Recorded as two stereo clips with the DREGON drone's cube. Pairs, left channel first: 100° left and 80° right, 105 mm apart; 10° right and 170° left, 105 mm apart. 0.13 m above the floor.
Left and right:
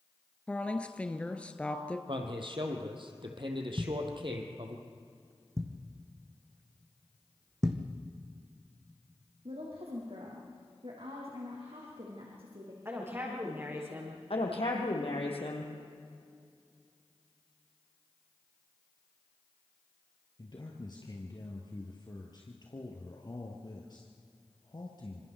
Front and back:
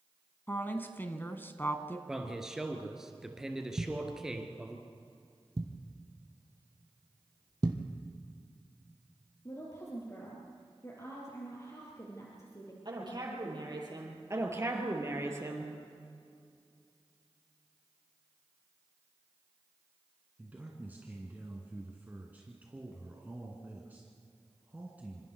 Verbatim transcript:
Carling's fingers stopped it. From his shoulders depended a short cape of... Little peasant girl, your eyes are not half good enough to see the... I don't care who marries him. I don't care who marries him. Darkness came down through the firs. He told her all this, halting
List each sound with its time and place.
0.5 s a woman speaking: 35° left, 1.4 m
2.1 s a man speaking: 105° right, 3 m
3.8 s a thud: 140° right, 1.7 m
9.4 s a woman speaking: 70° right, 4.5 m
12.8 s a woman speaking: 145° right, 6 m
14.3 s a woman speaking: 110° left, 3.5 m
20.4 s a man speaking: 105° left, 2.5 m